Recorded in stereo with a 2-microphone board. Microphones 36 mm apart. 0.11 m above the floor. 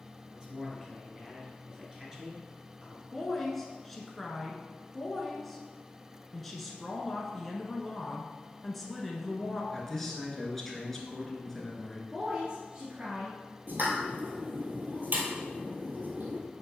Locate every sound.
0.3 s a man speaking: 20° right (ahead or behind), 2 m
3.1 s a woman speaking: 5° left (ahead or behind), 1.1 m
9.7 s a man speaking: 10° left (ahead or behind), 1.4 m
12.1 s a woman speaking: 25° right (ahead or behind), 2 m
13.7 s a pop: 60° right (ahead or behind), 1.3 m